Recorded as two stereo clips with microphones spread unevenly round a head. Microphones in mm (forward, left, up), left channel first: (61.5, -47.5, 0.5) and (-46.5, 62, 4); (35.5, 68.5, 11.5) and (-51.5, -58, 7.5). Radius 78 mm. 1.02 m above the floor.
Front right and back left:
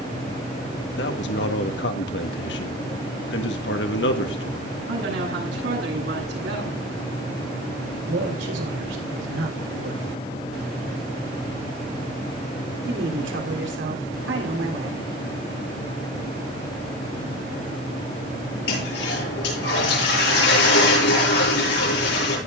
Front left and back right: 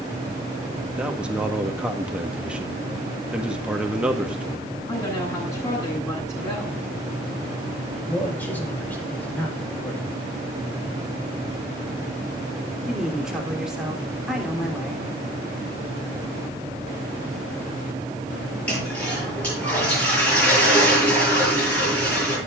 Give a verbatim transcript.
That was not on a cotton plantation. It was part of another story. I don't know how much farther you wanted to go. Well, it isn't personal. You needn't trouble yourself. I know my way.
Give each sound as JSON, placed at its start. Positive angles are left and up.
{"t": 0.9, "sound": "a man speaking", "azimuth_deg": -40, "distance_m": 1.4}
{"t": 4.9, "sound": "a woman speaking", "azimuth_deg": 125, "distance_m": 8.5}
{"t": 8.1, "sound": "a man speaking", "azimuth_deg": 135, "distance_m": 4.5}
{"t": 12.8, "sound": "a woman speaking", "azimuth_deg": 150, "distance_m": 3.5}
{"t": 18.7, "sound": "a toilet flushing", "azimuth_deg": -25, "distance_m": 8.5}